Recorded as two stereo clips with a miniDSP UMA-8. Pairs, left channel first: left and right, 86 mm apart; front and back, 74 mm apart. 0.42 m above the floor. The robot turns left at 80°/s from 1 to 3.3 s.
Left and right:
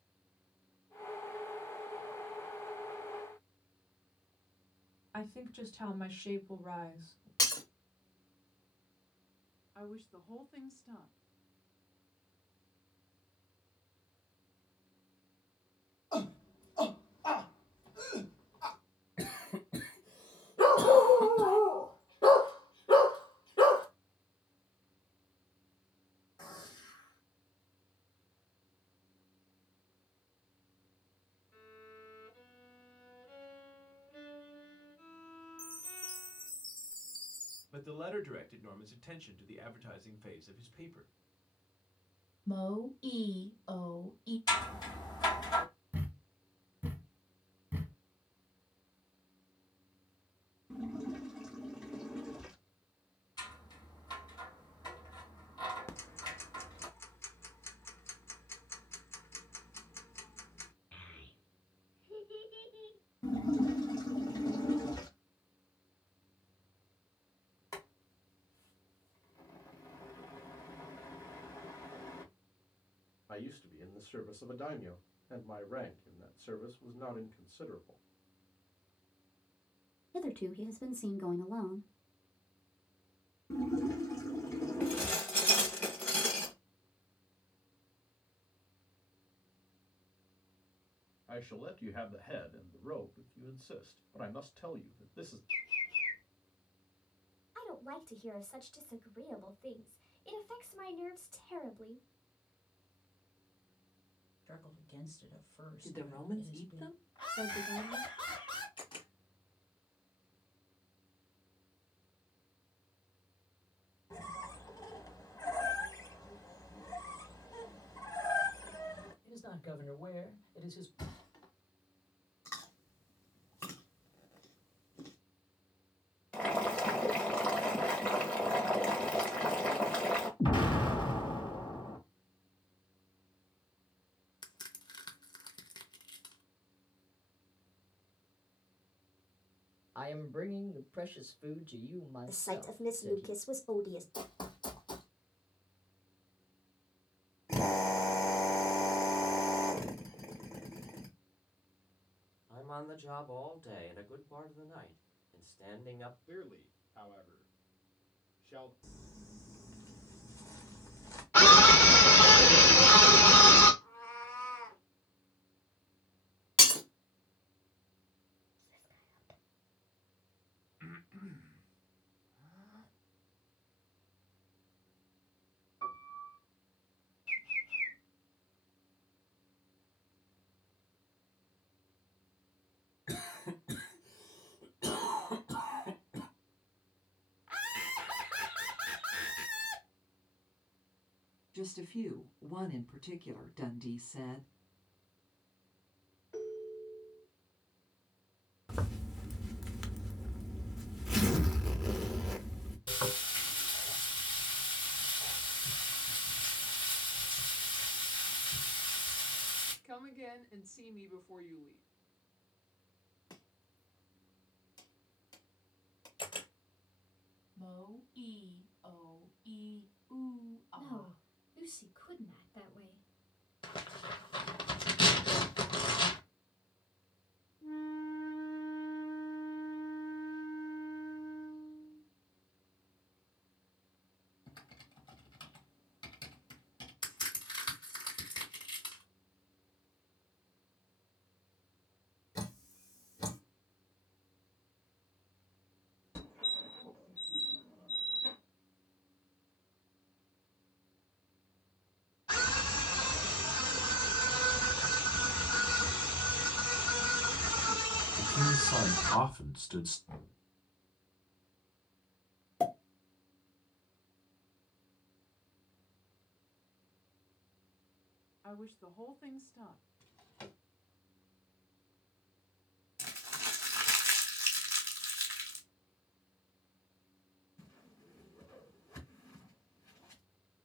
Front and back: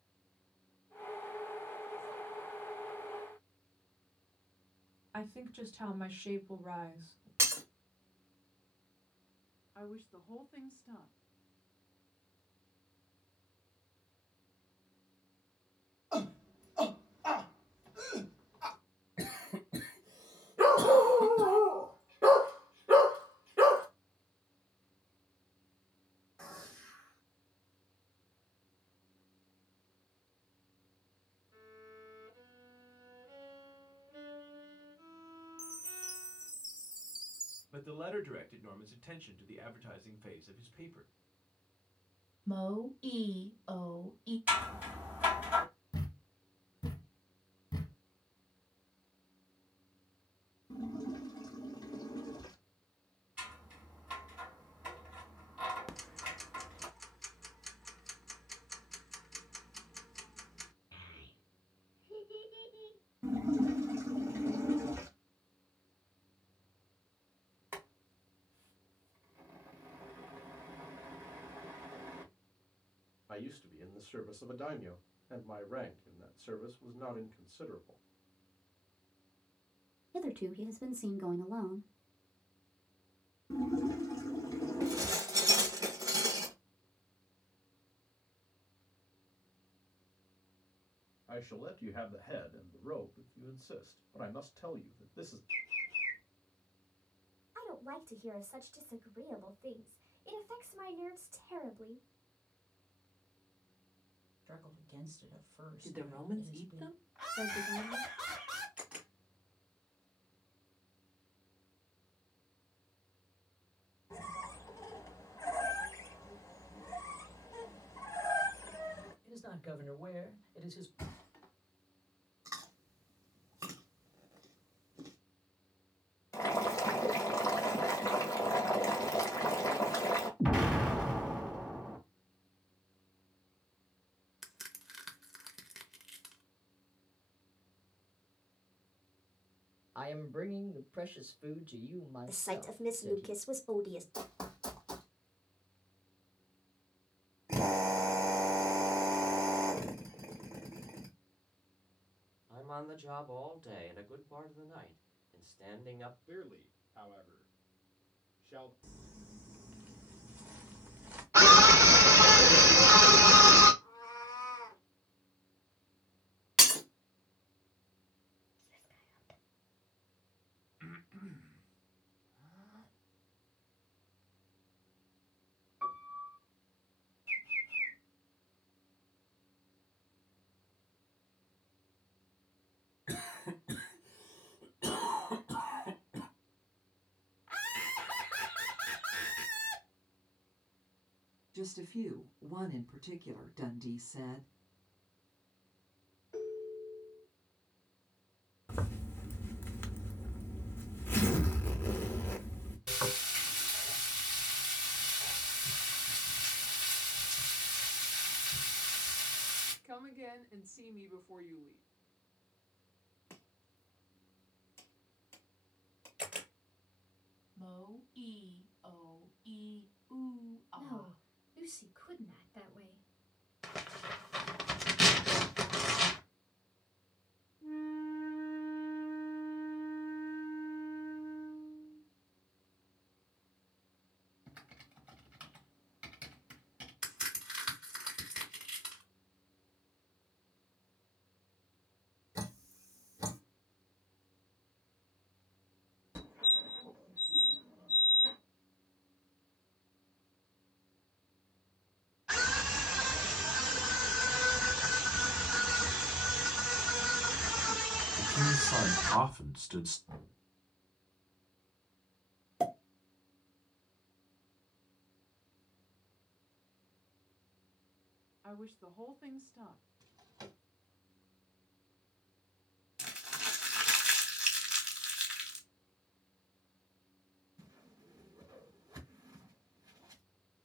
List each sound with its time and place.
5.1 s a woman speaking: 145° right, 1.4 m
7.4 s breaking glass: 130° left, 0.8 m
9.8 s a woman speaking: 10° left, 0.8 m
16.1 s a shout: 105° left, 2.5 m
19.2 s a cough: 155° left, 1.4 m
20.6 s a dog barking: 115° left, 1.9 m
26.4 s a gunshot: 80° left, 1.7 m
31.5 s a violin: 160° left, 1.9 m
35.6 s a chime: 105° left, 1.2 m
37.7 s a man speaking: 165° right, 1.3 m
42.5 s a woman speaking: 70° left, 1.3 m
44.5 s scissors: 115° left, 2.5 m
45.9 s a thud: 20° right, 0.7 m
50.7 s a splash: 5° right, 0.6 m
53.4 s scissors: 115° left, 2.5 m
55.9 s ticking: 85° left, 0.5 m
60.9 s a child speaking: 20° left, 1.6 m
63.2 s a splash: 130° left, 0.8 m
67.7 s boiling: 125° left, 1.4 m
73.3 s a man speaking: 75° left, 0.9 m
80.1 s a woman speaking: 140° left, 0.8 m
83.5 s a splash: 40° left, 1.2 m
84.8 s dishes clattering: 160° left, 1.5 m
91.3 s a man speaking: 20° left, 1.4 m
95.5 s a bird: 130° left, 1.8 m
97.5 s a woman speaking: 175° left, 1.3 m
104.5 s a woman speaking: 135° left, 2 m
105.8 s a woman speaking: 130° left, 1.1 m
107.2 s laughter: 95° left, 2.5 m
108.8 s a camera shutter: 105° left, 1.6 m
114.1 s a squeak: 40° left, 0.9 m
119.2 s a man speaking: 85° left, 2 m
121.0 s a thud: 55° left, 1.5 m
122.5 s chewing: 145° left, 1.0 m
126.3 s boiling: 15° left, 1.2 m
130.4 s an explosion: 100° left, 2.5 m
134.4 s a crack: 95° left, 0.6 m
139.9 s a man speaking: 135° right, 0.9 m
142.3 s a woman speaking: 90° left, 0.9 m
144.1 s running footsteps: 75° left, 1.0 m
147.5 s a drill: 140° left, 2.0 m
152.5 s a man speaking: 125° left, 1.3 m
156.3 s a man speaking: 150° left, 0.9 m
158.8 s crumpling: 125° left, 1.0 m
161.3 s a scream: 145° left, 1.3 m
163.8 s a cat meowing: 30° left, 1.6 m
166.6 s breaking glass: 95° left, 1.1 m
168.6 s whispering: 80° right, 1.1 m
170.8 s breathing: 120° right, 1.2 m
175.8 s a piano: 105° left, 1.5 m
177.3 s a bird: 160° right, 1.1 m
183.1 s a cough: 50° left, 1.9 m
187.5 s laughter: 40° right, 0.9 m
191.5 s a woman speaking: straight behind, 1.2 m
196.3 s a ringtone: 35° left, 1.3 m
198.7 s a zipper: 5° right, 0.7 m
202.9 s frying: 100° left, 2.5 m
209.8 s a woman speaking: 160° left, 0.8 m
213.3 s chopping: 55° left, 1.3 m
216.2 s a camera shutter: 105° left, 2.5 m
217.6 s a woman speaking: 95° left, 2.5 m
220.8 s a woman speaking: 95° left, 2 m
223.6 s tearing paper: 90° left, 0.7 m
227.6 s a flute: 55° left, 1.3 m
234.5 s typing on a keyboard: 110° left, 1.3 m
237.0 s a crack: 105° left, 2.5 m
242.3 s dripping: 135° left, 1.8 m
246.2 s a fire alarm: 140° left, 2 m
252.3 s a scream: 105° left, 2.5 m
258.2 s a man speaking: 110° left, 2.5 m
260.1 s knocking: 150° left, 2 m
262.6 s a pop: 135° left, 1.3 m
268.4 s a woman speaking: 135° left, 0.8 m
270.0 s a drawer: 155° left, 1.8 m
273.0 s crumpling: 110° right, 1.2 m
277.6 s a whoosh: 140° left, 1.9 m